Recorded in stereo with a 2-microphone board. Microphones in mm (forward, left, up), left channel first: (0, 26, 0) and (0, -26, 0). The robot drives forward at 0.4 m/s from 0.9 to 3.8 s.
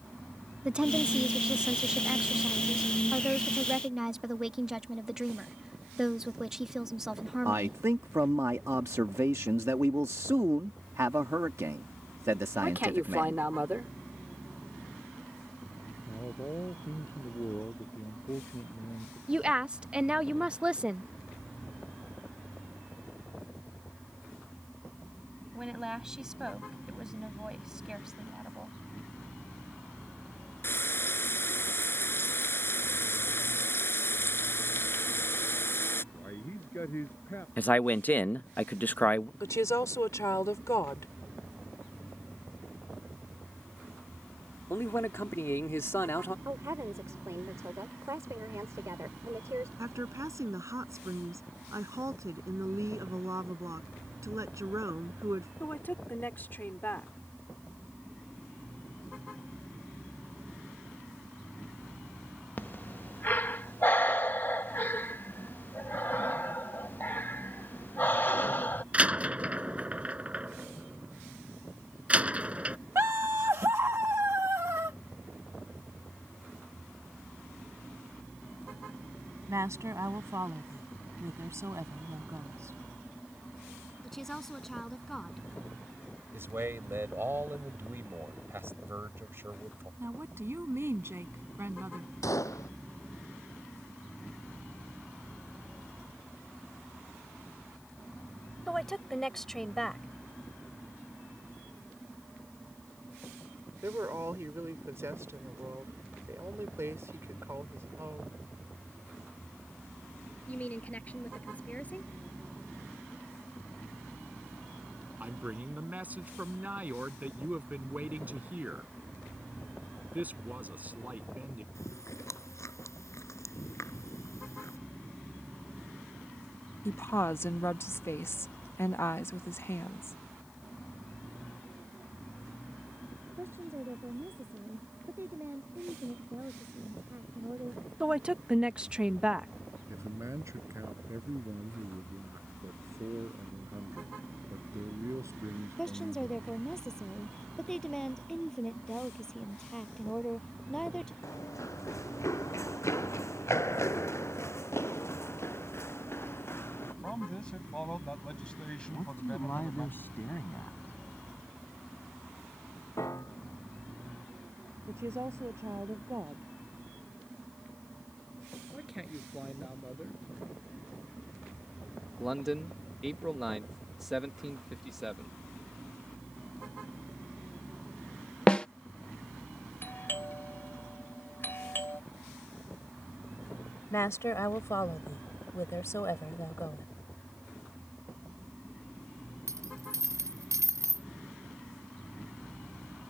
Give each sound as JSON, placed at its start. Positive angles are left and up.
{"t": 0.7, "sound": "a woman speaking", "side_deg": -20}
{"t": 7.5, "sound": "a man speaking", "side_deg": -65}
{"t": 12.6, "sound": "a man speaking", "side_deg": -40}
{"t": 16.1, "sound": "a man speaking", "side_deg": 45}
{"t": 19.3, "sound": "a woman speaking", "side_deg": -20}
{"t": 25.5, "sound": "a woman speaking", "side_deg": -10}
{"t": 30.6, "sound": "frying", "side_deg": 50}
{"t": 36.1, "sound": "a man speaking", "side_deg": 50}
{"t": 37.6, "sound": "a man speaking", "side_deg": 35}
{"t": 39.4, "sound": "a woman speaking", "side_deg": 80}
{"t": 44.7, "sound": "a man speaking", "side_deg": 55}
{"t": 46.5, "sound": "a woman speaking", "side_deg": -75}
{"t": 49.8, "sound": "a woman speaking", "side_deg": -75}
{"t": 55.6, "sound": "a woman speaking", "side_deg": 40}
{"t": 62.6, "sound": "breathing", "side_deg": 40}
{"t": 68.9, "sound": "a door slam", "side_deg": -25}
{"t": 73.0, "sound": "laughter", "side_deg": -60}
{"t": 79.5, "sound": "a woman speaking", "side_deg": -65}
{"t": 84.0, "sound": "a woman speaking", "side_deg": 5}
{"t": 86.3, "sound": "a man speaking", "side_deg": -50}
{"t": 90.0, "sound": "a woman speaking", "side_deg": -55}
{"t": 92.2, "sound": "a gunshot", "side_deg": 85}
{"t": 98.7, "sound": "a woman speaking", "side_deg": 5}
{"t": 103.8, "sound": "a woman speaking", "side_deg": -60}
{"t": 110.5, "sound": "a woman speaking", "side_deg": 30}
{"t": 115.2, "sound": "a man speaking", "side_deg": -30}
{"t": 121.8, "sound": "chewing", "side_deg": 70}
{"t": 126.8, "sound": "a woman speaking", "side_deg": 50}
{"t": 133.4, "sound": "a woman speaking", "side_deg": -50}
{"t": 138.0, "sound": "a woman speaking", "side_deg": -20}
{"t": 139.9, "sound": "a man speaking", "side_deg": -70}
{"t": 145.8, "sound": "a woman speaking", "side_deg": 10}
{"t": 151.2, "sound": "running footsteps", "side_deg": 75}
{"t": 157.0, "sound": "a man speaking", "side_deg": 20}
{"t": 158.9, "sound": "a man speaking", "side_deg": 40}
{"t": 163.0, "sound": "a piano", "side_deg": 75}
{"t": 164.9, "sound": "a woman speaking", "side_deg": -55}
{"t": 168.7, "sound": "a man speaking", "side_deg": -5}
{"t": 172.2, "sound": "a man speaking", "side_deg": -5}
{"t": 178.5, "sound": "a snare drum", "side_deg": 20}
{"t": 179.8, "sound": "a doorbell", "side_deg": 45}
{"t": 183.9, "sound": "a woman speaking", "side_deg": 60}
{"t": 189.5, "sound": "a dropped coin", "side_deg": -75}